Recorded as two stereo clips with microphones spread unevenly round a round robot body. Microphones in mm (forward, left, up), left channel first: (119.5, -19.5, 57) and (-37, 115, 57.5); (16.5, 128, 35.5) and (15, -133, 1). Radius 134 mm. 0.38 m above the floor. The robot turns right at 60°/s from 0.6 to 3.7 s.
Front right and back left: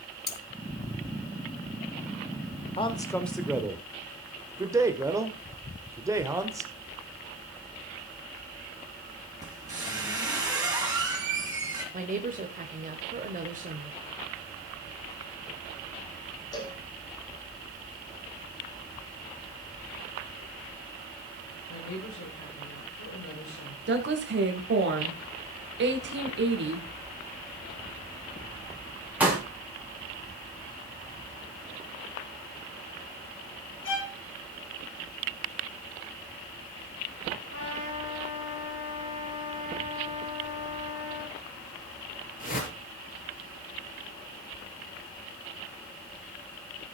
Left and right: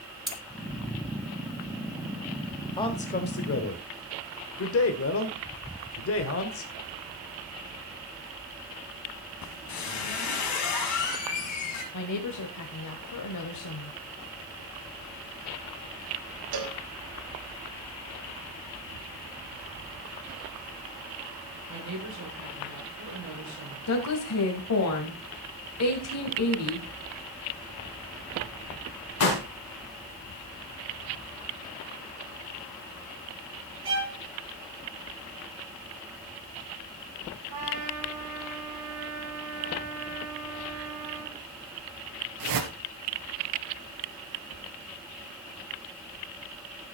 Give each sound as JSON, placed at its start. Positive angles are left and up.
{"t": 0.3, "sound": "cutlery clinking", "azimuth_deg": -5, "distance_m": 1.7}
{"t": 2.8, "sound": "a man speaking", "azimuth_deg": 15, "distance_m": 1.4}
{"t": 9.4, "sound": "a squeak", "azimuth_deg": 65, "distance_m": 5.5}
{"t": 11.9, "sound": "a woman speaking", "azimuth_deg": 95, "distance_m": 1.5}
{"t": 16.5, "sound": "a cowbell", "azimuth_deg": -115, "distance_m": 1.2}
{"t": 21.7, "sound": "a woman speaking", "azimuth_deg": -50, "distance_m": 9.0}
{"t": 23.9, "sound": "a woman speaking", "azimuth_deg": 120, "distance_m": 2.5}
{"t": 29.2, "sound": "a pop", "azimuth_deg": 55, "distance_m": 4.5}
{"t": 33.9, "sound": "a violin", "azimuth_deg": -20, "distance_m": 6.0}
{"t": 37.5, "sound": "a trumpet", "azimuth_deg": -55, "distance_m": 9.5}
{"t": 42.4, "sound": "a whoosh", "azimuth_deg": -100, "distance_m": 2.0}